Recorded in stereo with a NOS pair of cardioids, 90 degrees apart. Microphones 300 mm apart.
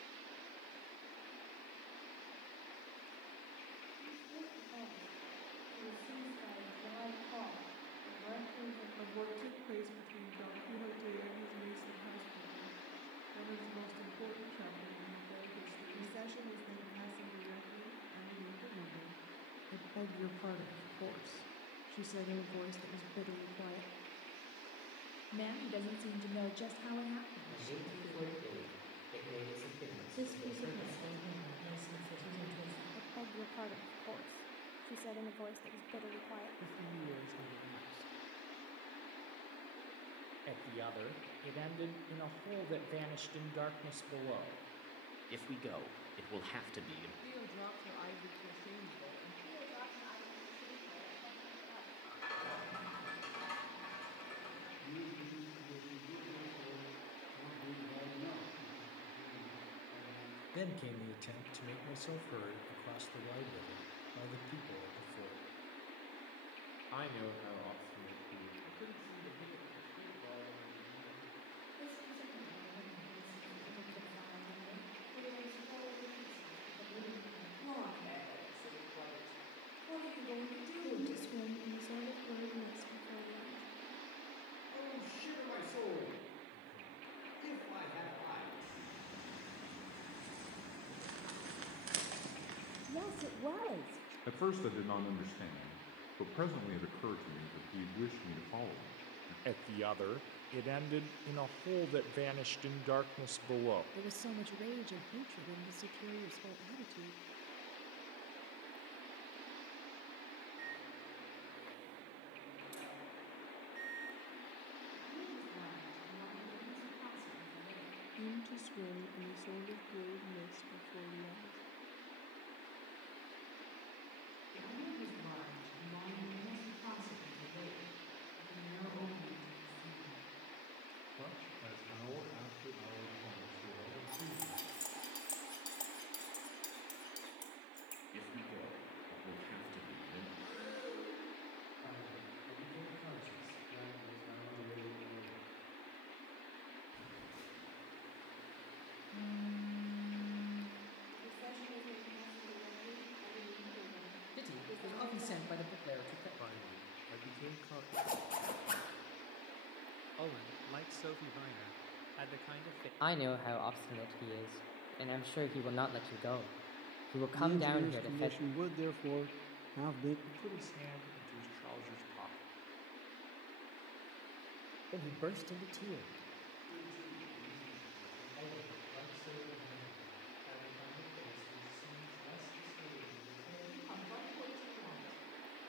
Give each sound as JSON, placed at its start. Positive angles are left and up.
{"t": 4.0, "sound": "a woman speaking", "azimuth_deg": -5, "distance_m": 4.5}
{"t": 9.0, "sound": "a woman speaking", "azimuth_deg": -60, "distance_m": 2.5}
{"t": 15.8, "sound": "a woman speaking", "azimuth_deg": -40, "distance_m": 1.6}
{"t": 19.7, "sound": "a woman speaking", "azimuth_deg": 55, "distance_m": 1.4}
{"t": 25.3, "sound": "a woman speaking", "azimuth_deg": 45, "distance_m": 1.8}
{"t": 27.5, "sound": "a man speaking", "azimuth_deg": 5, "distance_m": 5.0}
{"t": 30.2, "sound": "a woman speaking", "azimuth_deg": -30, "distance_m": 3.0}
{"t": 32.9, "sound": "a woman speaking", "azimuth_deg": 5, "distance_m": 0.8}
{"t": 36.6, "sound": "a man speaking", "azimuth_deg": -60, "distance_m": 1.2}
{"t": 40.5, "sound": "a man speaking", "azimuth_deg": -45, "distance_m": 1.2}
{"t": 45.3, "sound": "a man speaking", "azimuth_deg": 0, "distance_m": 1.1}
{"t": 47.2, "sound": "a woman speaking", "azimuth_deg": 40, "distance_m": 1.5}
{"t": 49.4, "sound": "a woman speaking", "azimuth_deg": 10, "distance_m": 4.5}
{"t": 52.0, "sound": "a rattle", "azimuth_deg": 10, "distance_m": 7.0}
{"t": 54.8, "sound": "a man speaking", "azimuth_deg": 35, "distance_m": 5.5}
{"t": 60.5, "sound": "a man speaking", "azimuth_deg": 45, "distance_m": 1.0}
{"t": 66.9, "sound": "a man speaking", "azimuth_deg": 55, "distance_m": 1.1}
{"t": 68.6, "sound": "a man speaking", "azimuth_deg": 55, "distance_m": 1.4}
{"t": 71.8, "sound": "a woman speaking", "azimuth_deg": 5, "distance_m": 6.0}
{"t": 77.6, "sound": "a woman speaking", "azimuth_deg": 25, "distance_m": 5.0}
{"t": 80.8, "sound": "a woman speaking", "azimuth_deg": 40, "distance_m": 1.6}
{"t": 84.7, "sound": "a man speaking", "azimuth_deg": 60, "distance_m": 4.5}
{"t": 88.6, "sound": "crumpling", "azimuth_deg": -50, "distance_m": 2.0}
{"t": 92.9, "sound": "a woman speaking", "azimuth_deg": -10, "distance_m": 0.8}
{"t": 94.3, "sound": "a man speaking", "azimuth_deg": 45, "distance_m": 0.8}
{"t": 99.5, "sound": "a man speaking", "azimuth_deg": -65, "distance_m": 0.5}
{"t": 103.9, "sound": "a woman speaking", "azimuth_deg": -45, "distance_m": 0.5}
{"t": 110.6, "sound": "a microwave", "azimuth_deg": -60, "distance_m": 4.0}
{"t": 114.9, "sound": "a woman speaking", "azimuth_deg": 35, "distance_m": 5.5}
{"t": 118.2, "sound": "a woman speaking", "azimuth_deg": 25, "distance_m": 0.6}
{"t": 124.5, "sound": "a woman speaking", "azimuth_deg": 40, "distance_m": 6.5}
{"t": 131.2, "sound": "a man speaking", "azimuth_deg": -5, "distance_m": 2.0}
{"t": 134.1, "sound": "cutlery clinking", "azimuth_deg": 15, "distance_m": 2.0}
{"t": 138.1, "sound": "a man speaking", "azimuth_deg": -35, "distance_m": 2.0}
{"t": 140.4, "sound": "breathing", "azimuth_deg": 10, "distance_m": 6.5}
{"t": 141.8, "sound": "a man speaking", "azimuth_deg": 40, "distance_m": 5.5}
{"t": 146.9, "sound": "a phone buzzing", "azimuth_deg": 65, "distance_m": 3.0}
{"t": 151.1, "sound": "a woman speaking", "azimuth_deg": -30, "distance_m": 4.0}
{"t": 154.4, "sound": "a man speaking", "azimuth_deg": 45, "distance_m": 1.3}
{"t": 156.4, "sound": "a man speaking", "azimuth_deg": 65, "distance_m": 1.0}
{"t": 157.9, "sound": "a zipper", "azimuth_deg": 30, "distance_m": 1.7}
{"t": 160.2, "sound": "a man speaking", "azimuth_deg": -65, "distance_m": 0.6}
{"t": 163.0, "sound": "a man speaking", "azimuth_deg": 15, "distance_m": 0.6}
{"t": 167.3, "sound": "a man speaking", "azimuth_deg": -25, "distance_m": 0.5}
{"t": 170.3, "sound": "a man speaking", "azimuth_deg": 0, "distance_m": 1.8}
{"t": 174.9, "sound": "a man speaking", "azimuth_deg": -10, "distance_m": 1.1}
{"t": 176.7, "sound": "a man speaking", "azimuth_deg": 15, "distance_m": 7.5}
{"t": 178.4, "sound": "a man speaking", "azimuth_deg": 25, "distance_m": 7.5}
{"t": 183.4, "sound": "a woman speaking", "azimuth_deg": 15, "distance_m": 6.5}